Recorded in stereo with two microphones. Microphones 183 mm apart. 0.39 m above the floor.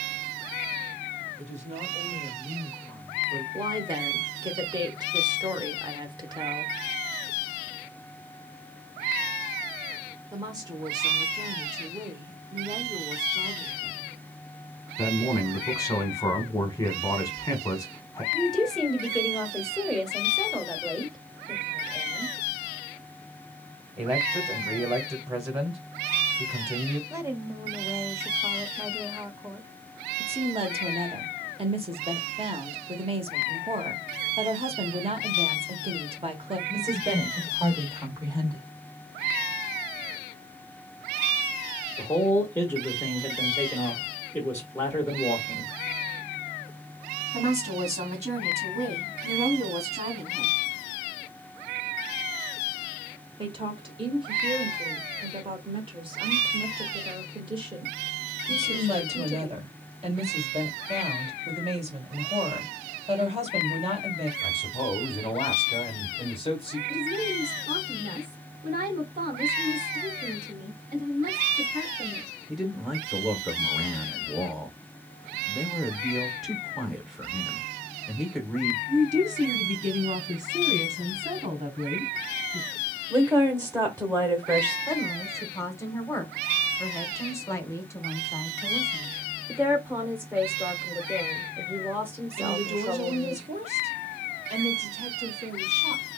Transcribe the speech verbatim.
It is not only a mean crime, but... Why then give a date to this story I have to tell? The master was on the journey to Wei. Miranda was driving him. That morning, the book-selling firm where he had bought his pamphlets... Had... You do seem to be getting awfully serious and settled of late, replied Anne. Elected and re-elected president, he continued. Let him moon away, as you call it, my dear Harcourt. It soon led to another, and Missus Bennet found, with amazement and horror, that her husband would not advance a guinea to buy Cliff. Missus Bennet had hardly comprehended. The whole edge of the thing had been taken off. It was flatter than walking. The master was on the journey to Wei. Miranda was driving him. They talked incoherently and about matters unconnected with our condition. Each soon led to another, and Missus Bennet found, with amazement and horror, that her husband would not admit. I suppose in Alaska and in the South Sea. It is no use talking thus. When I am a father, this room is stifling to me, and I must depart from it. He didn't like the look of Moran and Wall. They were a deal too quiet for him, and he could read. You do seem to be getting awfully serious and settled of late. Blenkiron stopped to light a fresh... Suddenly, she paused in her work, her head turned slightly to one side to listen. But thereupon his face darkened again, and he lost himself in trouble. And the detective fairly shocked.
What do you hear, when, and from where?
1.4 s a woman speaking: 40° right (ahead or behind), 1.4 m; by 3.4 s 15° left (ahead or behind), 1.3 m
3.5 s a woman speaking: 25° right (ahead or behind), 0.8 m
10.3 s a woman speaking: 20° right (ahead or behind), 0.8 m
15.0 s a man speaking: 20° left (ahead or behind), 1.0 m
18.3 s a woman speaking: centre (ahead or behind), 1.5 m
24.0 s a man speaking: 35° right (ahead or behind), 1.3 m
27.1 s a woman speaking: 15° right (ahead or behind), 0.9 m
30.2 s a woman speaking: 35° right (ahead or behind), 0.9 m
36.7 s a woman speaking: 20° right (ahead or behind), 1.6 m
42.0 s a man speaking: 15° left (ahead or behind), 1.1 m
47.3 s a woman speaking: 40° right (ahead or behind), 2.0 m
53.4 s a woman speaking: 30° right (ahead or behind), 1.3 m
58.5 s a woman speaking: 35° right (ahead or behind), 1.6 m
64.4 s a man speaking: 30° left (ahead or behind), 1.4 m
66.9 s a woman speaking: 45° right (ahead or behind), 1.9 m
72.5 s a man speaking: centre (ahead or behind), 0.8 m
78.9 s a woman speaking: 45° right (ahead or behind), 2.5 m
83.1 s a woman speaking: 20° right (ahead or behind), 1.0 m
84.9 s a woman speaking: 15° left (ahead or behind), 0.9 m
89.5 s a woman speaking: 15° right (ahead or behind), 0.9 m
92.4 s a woman speaking: 40° right (ahead or behind), 1.3 m